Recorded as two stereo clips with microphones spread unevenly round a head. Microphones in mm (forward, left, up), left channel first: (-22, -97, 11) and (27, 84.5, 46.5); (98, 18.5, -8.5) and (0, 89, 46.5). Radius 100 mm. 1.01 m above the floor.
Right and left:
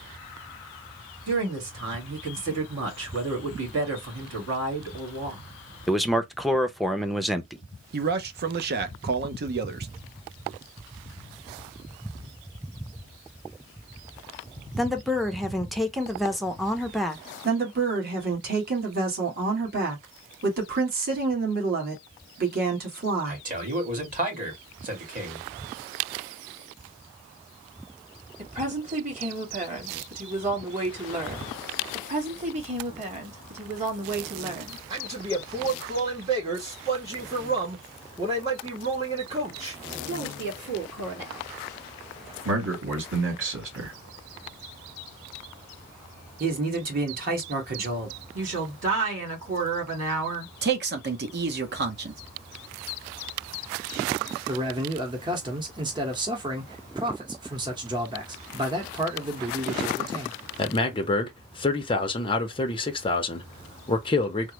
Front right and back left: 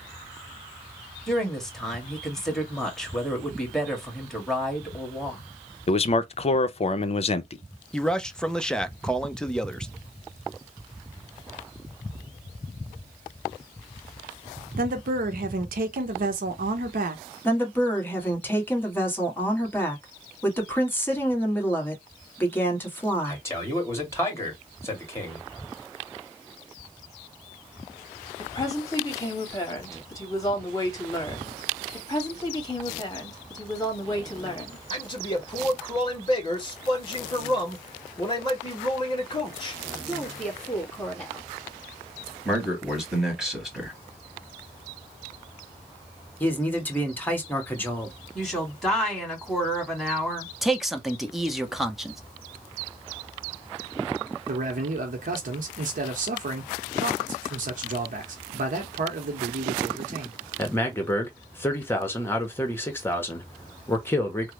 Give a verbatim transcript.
During this time, he considered much whether it would be better for him to ride or walk. It was marked chloroform and was empty. He rushed from the shack, calling to the others. Then the bird, having taken the vessel on her back, then the bird, having taken the vessel on her back, with the prince sitting in the middle of it, began to fly. I tell you, it was a tiger, said the king. It presently became apparent that he was on the way to learn. It presently became apparent that he was on the way to learn. I'm to be a poor crawling beggar sponging for rum when I might be rolling in a coach. Don't be a fool, Coronel. Margaret was the next sister. He is neither to be enticed nor cajoled. You shall die in a quarter of an hour. Take something to ease your conscience. The revenue of the customs, instead of suffering, profits from such drawbacks by that part of the duty which is retained. At Magdeburg, thirty thousand out of thirty-six thousand were killed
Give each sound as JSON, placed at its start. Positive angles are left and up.
{"t": 1.3, "sound": "a woman speaking", "azimuth_deg": 50, "distance_m": 1.9}
{"t": 5.9, "sound": "a man speaking", "azimuth_deg": -20, "distance_m": 0.6}
{"t": 7.9, "sound": "a man speaking", "azimuth_deg": 35, "distance_m": 0.7}
{"t": 14.8, "sound": "a woman speaking", "azimuth_deg": 175, "distance_m": 0.7}
{"t": 17.4, "sound": "a woman speaking", "azimuth_deg": 35, "distance_m": 1.5}
{"t": 23.2, "sound": "a man speaking", "azimuth_deg": 25, "distance_m": 2.0}
{"t": 28.4, "sound": "a woman speaking", "azimuth_deg": 20, "distance_m": 2.0}
{"t": 31.9, "sound": "a woman speaking", "azimuth_deg": 20, "distance_m": 1.9}
{"t": 34.9, "sound": "a man speaking", "azimuth_deg": 10, "distance_m": 2.5}
{"t": 40.0, "sound": "a woman speaking", "azimuth_deg": 50, "distance_m": 2.0}
{"t": 42.5, "sound": "a man speaking", "azimuth_deg": 50, "distance_m": 2.5}
{"t": 46.4, "sound": "a man speaking", "azimuth_deg": 30, "distance_m": 1.6}
{"t": 48.4, "sound": "a woman speaking", "azimuth_deg": 45, "distance_m": 2.5}
{"t": 50.6, "sound": "a man speaking", "azimuth_deg": 40, "distance_m": 1.1}
{"t": 54.5, "sound": "a man speaking", "azimuth_deg": 145, "distance_m": 1.0}
{"t": 60.6, "sound": "a man speaking", "azimuth_deg": -65, "distance_m": 0.7}